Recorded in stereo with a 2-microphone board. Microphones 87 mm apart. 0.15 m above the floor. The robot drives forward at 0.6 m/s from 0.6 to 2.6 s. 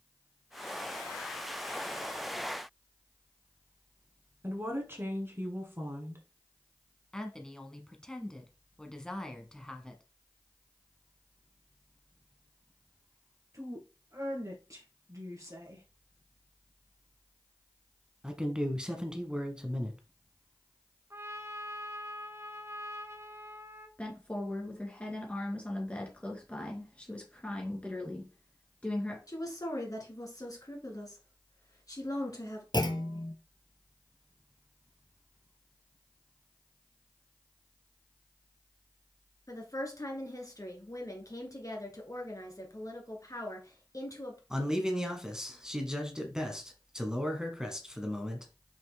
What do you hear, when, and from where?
4.4 s a woman speaking: 30° right (ahead or behind), 1.6 m
7.1 s a woman speaking: 10° left (ahead or behind), 1.1 m
13.5 s a woman speaking: 40° right (ahead or behind), 2.5 m
18.2 s a man speaking: 10° right (ahead or behind), 1.0 m
21.1 s a trumpet: 35° right (ahead or behind), 0.7 m
24.0 s a woman speaking: 15° left (ahead or behind), 2.5 m
29.3 s a woman speaking: 45° left (ahead or behind), 2 m
32.7 s a clunk: 60° left (ahead or behind), 0.7 m
39.5 s a woman speaking: 45° left (ahead or behind), 1.9 m
44.5 s a man speaking: 5° right (ahead or behind), 1.3 m